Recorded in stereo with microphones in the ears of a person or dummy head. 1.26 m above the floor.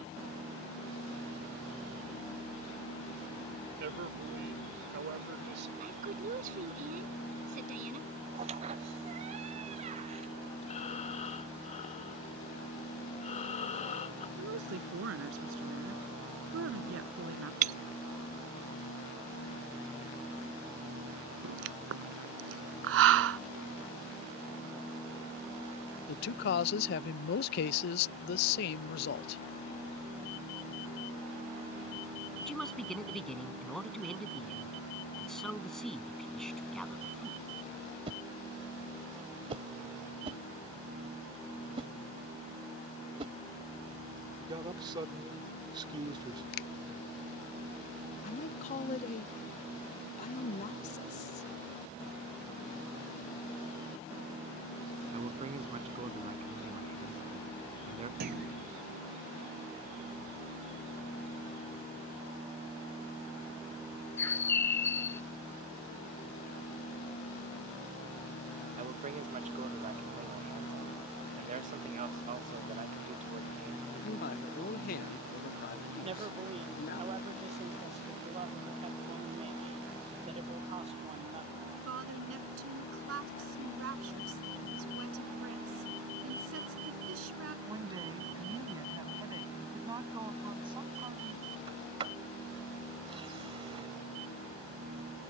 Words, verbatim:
Never believe, however, this I've good news for you, Ian, said Diana. We're mostly foreigners, Mister Meredith. We haven't yet fully happened. The two causes have in most cases the same result. But you must begin at the beginning in order to end at the end, and sow the seed if you wish to gather the fruit. He got up suddenly, excused herself. I would call it a biolapsus. I will bring as much gold as I can lay my hands on, and therefore... I will bring as much gold as I can lay my hands on, and there is something else also that I can do toward paying for you. By her own hand for her private use. Never believe, however disinterested the love of a kept woman may be, that it will cost one another. Father Neptune clasps me rapturously in his wet embrace, and sets the fish wrap. One day, Amelia had a headache and could not go upon some party.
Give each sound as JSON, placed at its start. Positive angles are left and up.
{"t": 3.8, "sound": "a man speaking", "side_deg": -70}
{"t": 5.8, "sound": "a woman speaking", "side_deg": -50}
{"t": 8.3, "sound": "a squeak", "side_deg": -40}
{"t": 10.6, "sound": "breathing", "side_deg": 40}
{"t": 14.4, "sound": "a woman speaking", "side_deg": -75}
{"t": 17.6, "sound": "breaking glass", "side_deg": -50}
{"t": 21.4, "sound": "a pop", "side_deg": -80}
{"t": 26.1, "sound": "a man speaking", "side_deg": 55}
{"t": 32.4, "sound": "a man speaking", "side_deg": 5}
{"t": 38.1, "sound": "a whoosh", "side_deg": -35}
{"t": 44.4, "sound": "a man speaking", "side_deg": -30}
{"t": 46.5, "sound": "a finger snap", "side_deg": 55}
{"t": 48.2, "sound": "a woman speaking", "side_deg": 40}
{"t": 55.1, "sound": "a man speaking", "side_deg": -40}
{"t": 58.2, "sound": "a clunk", "side_deg": -55}
{"t": 64.2, "sound": "a bird", "side_deg": 10}
{"t": 68.8, "sound": "a man speaking", "side_deg": -35}
{"t": 73.9, "sound": "a man speaking", "side_deg": 50}
{"t": 76.0, "sound": "a man speaking", "side_deg": -25}
{"t": 81.6, "sound": "a woman speaking", "side_deg": -90}
{"t": 87.7, "sound": "a woman speaking", "side_deg": -20}
{"t": 91.7, "sound": "a sliding door", "side_deg": -25}